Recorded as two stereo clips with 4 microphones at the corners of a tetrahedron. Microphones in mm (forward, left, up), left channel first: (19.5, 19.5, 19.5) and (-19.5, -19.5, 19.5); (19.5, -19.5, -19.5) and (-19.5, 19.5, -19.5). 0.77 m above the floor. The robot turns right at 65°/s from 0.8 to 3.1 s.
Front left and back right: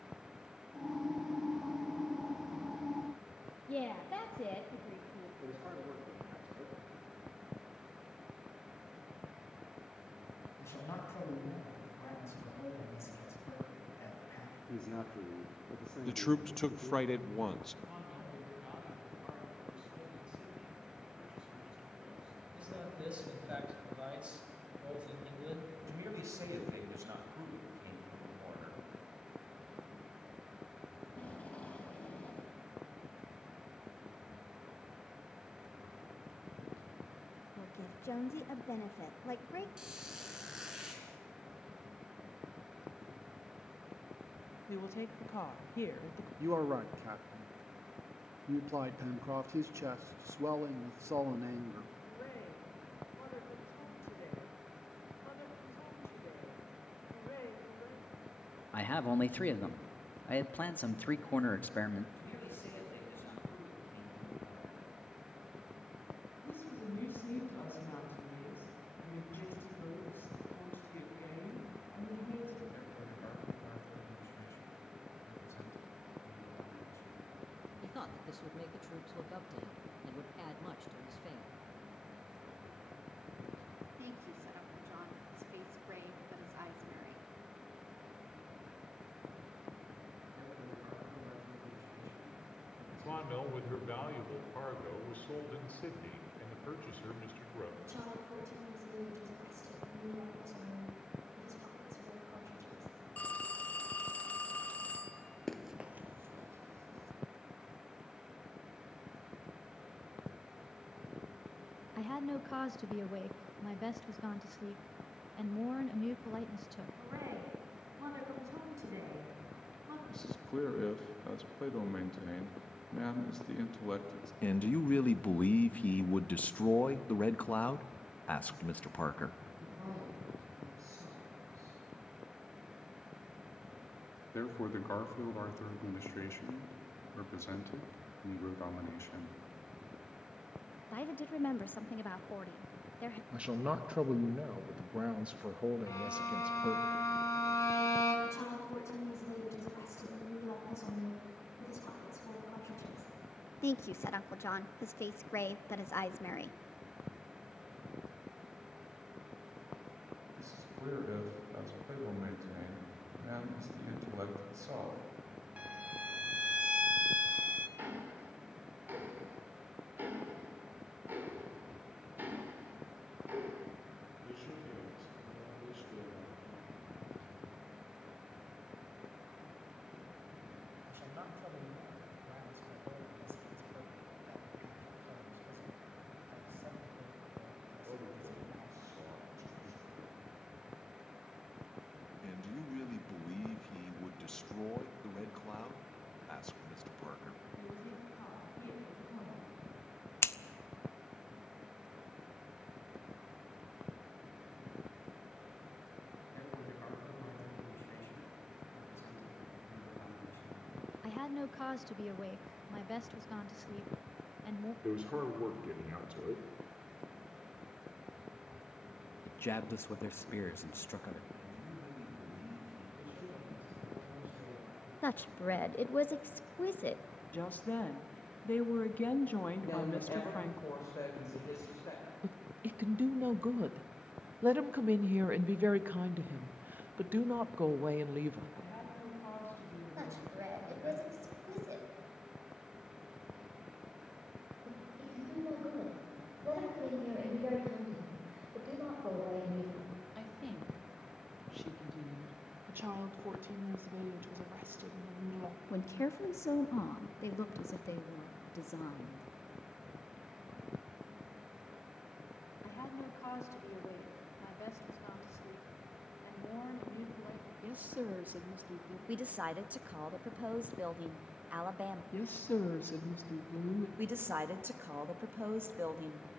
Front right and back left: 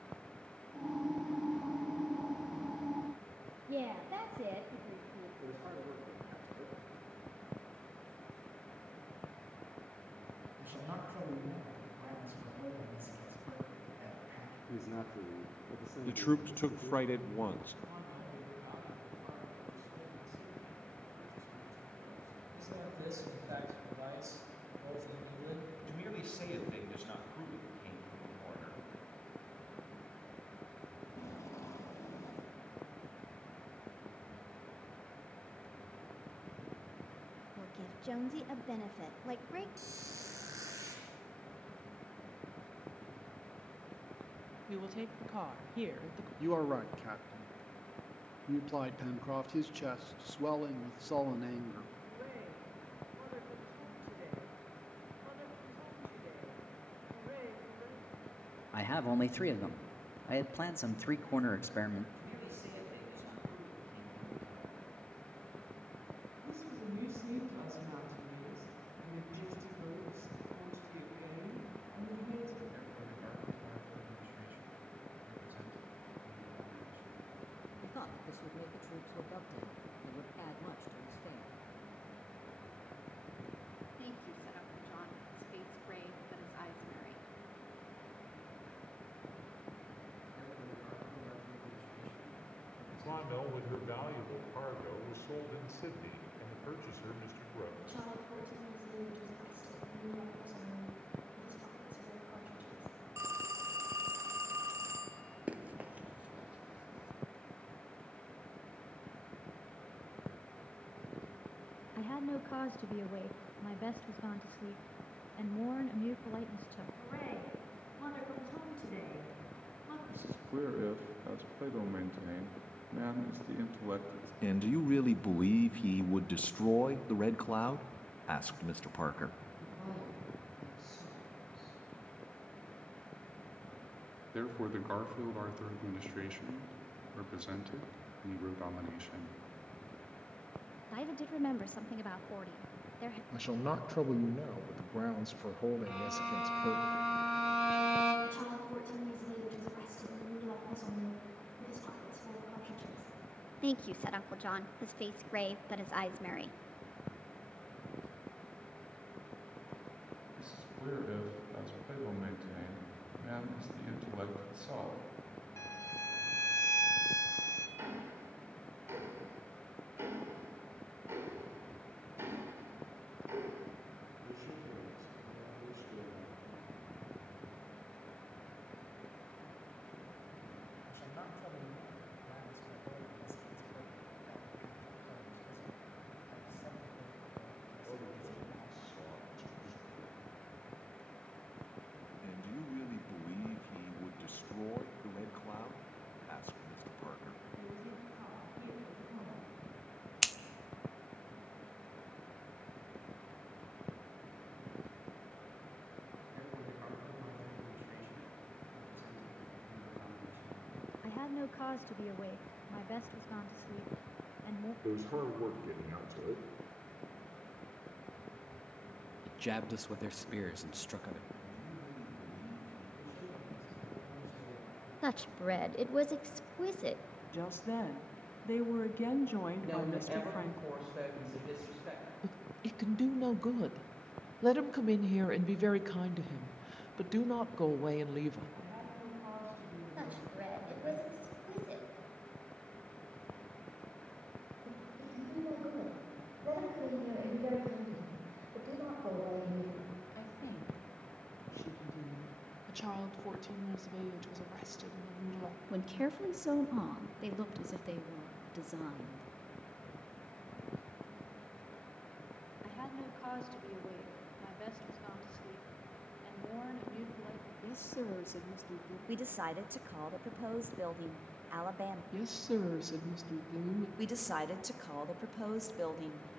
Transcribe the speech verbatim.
Yeah, that's it. It was hard work. We shall not trouble you now with grounds for holding this against Berkeley without a pact. He is not for you. The troops took fright at once. Is not this, in fact, device, both in England? To merely say a thing does not prove it, King or Warner. We'll give Jonesy a benefit, like great... We will take the car, here at the... You are right, Captain, replied Pencroft, his chest swelling with sullen anger. Hooray! Motherhood's home today. Motherhood's home today. Hooray, hooray. I have only three of them. I had planned some three-corner experiment. To merely say a thing does not prove it, King or Warner. This was a new scene to us mountaineers. The majestic oaks, the quantity of game, and the demands of... Therefore, the Garden of Arthur administration represent the He thought that this would make the troops look up to him and would add much to his fame. Thank you, said Uncle John, his face grave but his eyes merry. Therefore, the Garden of Arthur administration... Clonmel, with her valuable cargo, was sold in Sydney, and the purchaser, Mister Groves. Child fourteen years of age was arrested and relocated to Maine with his pockets full of cartridges. I had no cause to be awake. My best was gone to sleep, and morn a new politeness took. Hooray! Mother comes home today. Mother... This is clear if, as Plato maintained, man is the intellect. And do you really believe he would destroy the Red Cloud? Asked Mister Parker. Therefore, the Garfield Arthur administration represented Negro domination. Diva did remember something about forty. There I shall not trouble you now with the grounds for holding this against Berkeley. A child fourteen years of age was arrested in Rue de la Maisonneuve with his pockets full of cartridges. Thank you, said Uncle John, his face grave but his eyes merry. This is clear if, as Plato maintained, man is the intellect itself. Destroy the Red Cloud? Asked Mister Parker. We will take the car here at the corner. Therefore, the Garfield Arthur administration represented Negro domination. I had no cause to be awake. My best was gone to sleep, and more. It was hard work getting out to it. They jabbed us with their spears and struck at it. Such bread. It was exquisite. Just then, they were again joined then by Mister Frank. But it can do no good. Let him come in here and be very kind to him, but do not go away and leave him. I had no cause to be awake. Such bread. It was exquisite. It can do no good. Let him come in here and be very kind to him, but do not go away and leave him. I think, she continued, a child fourteen years of age was arrested in the Rue de la... When carefully sewn on, they looked as if they were a design. I had no cause to be awake. My best was gone to sleep, and morn a new politeness. Yes, sir, said Mister Bloom. We decided to call the proposed building Alabama. Yes, sir, said Mister Bloom. We decided to call the proposed building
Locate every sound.
3.7 s a woman speaking: 105° left, 1.3 m
5.4 s a man speaking: 165° left, 2 m
10.6 s a man speaking: 80° left, 5 m
14.7 s a man speaking: 25° right, 1.4 m
16.1 s a man speaking: 35° right, 0.7 m
17.8 s a man speaking: 150° left, 6 m
22.6 s a man speaking: 155° left, 4.5 m
25.9 s a man speaking: 115° right, 4.5 m
31.1 s tape being pulled: 20° right, 3.5 m
37.6 s a woman speaking: 35° left, 0.8 m
39.8 s a squeak: 150° left, 4.5 m
44.7 s a woman speaking: 65° left, 0.8 m
46.4 s a man speaking: 135° right, 0.8 m
52.0 s a woman speaking: 80° left, 3 m
58.7 s a man speaking: 10° right, 1.0 m
62.2 s a man speaking: 90° left, 6.5 m
66.4 s a woman speaking: 95° left, 6 m
72.7 s a man speaking: 75° left, 4.5 m
77.8 s a man speaking: 50° right, 1.0 m
84.0 s a woman speaking: 100° right, 1.9 m
90.4 s a man speaking: 120° right, 9.5 m
93.0 s a man speaking: 15° right, 3 m
97.8 s a woman speaking: 160° right, 5 m
103.2 s a phone ringing: 105° left, 1.5 m
105.5 s running footsteps: 115° left, 0.8 m; by 107.1 s 155° right, 2 m
112.0 s a woman speaking: 45° right, 0.6 m
117.0 s a woman speaking: 115° right, 5.5 m
120.1 s a man speaking: 120° left, 1.4 m
124.4 s a man speaking: straight ahead, 0.7 m
129.6 s a woman speaking: 130° right, 7 m
134.3 s a man speaking: 65° left, 1.9 m
140.9 s a woman speaking: 5° left, 0.5 m
143.3 s a man speaking: 120° right, 0.9 m
145.9 s a violin: 55° left, 4.5 m
148.2 s a woman speaking: 30° left, 6 m
153.6 s a woman speaking: 15° left, 0.7 m
160.4 s a man speaking: 155° right, 4 m
165.6 s a violin: 70° right, 1.2 m
167.8 s ticking: 175° left, 2.5 m
174.2 s a man speaking: 140° left, 10 m
180.9 s a man speaking: 90° right, 4 m
187.8 s a man speaking: 130° right, 2.5 m
192.2 s a man speaking: 30° right, 1.2 m
197.6 s a woman speaking: 90° left, 9 m
200.2 s scissors: 45° left, 0.5 m
206.3 s a man speaking: 85° left, 5.5 m
211.0 s a woman speaking: 45° right, 0.6 m
214.8 s a man speaking: 155° left, 1.6 m
219.2 s a man speaking: 45° left, 0.8 m
221.3 s a man speaking: 105° right, 3.5 m
223.0 s a man speaking: 85° right, 5.5 m
225.0 s a woman speaking: 15° left, 0.6 m
227.3 s a woman speaking: 10° right, 1.3 m
229.6 s a woman speaking: 60° left, 3.5 m
232.2 s a woman speaking: 130° right, 0.7 m
238.5 s a woman speaking: 95° left, 5.5 m
240.0 s a woman speaking: 160° right, 4.5 m
244.7 s a woman speaking: 160° left, 4.5 m
250.2 s a woman speaking: 45° right, 1.9 m
252.7 s a woman speaking: 135° right, 1.2 m
255.7 s a woman speaking: 55° left, 0.9 m
262.6 s a woman speaking: 25° left, 2 m
267.6 s a woman speaking: 80° right, 1.0 m
269.1 s a woman speaking: 170° left, 0.7 m
272.1 s a woman speaking: 55° left, 0.9 m
274.0 s a woman speaking: 135° right, 1.3 m